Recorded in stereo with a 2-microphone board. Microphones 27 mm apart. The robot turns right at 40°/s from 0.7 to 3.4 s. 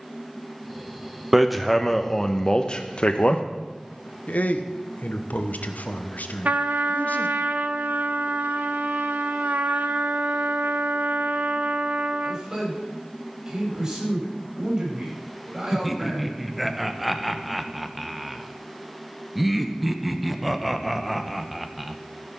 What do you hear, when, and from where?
1.3 s hammering: 15° right, 0.7 m; by 3.4 s 70° left, 0.7 m
4.3 s a man speaking: 85° left, 1.1 m
6.5 s a trumpet: 80° right, 0.6 m
12.2 s a man speaking: 30° right (ahead or behind), 5.5 m
15.7 s laughter: centre (ahead or behind), 0.9 m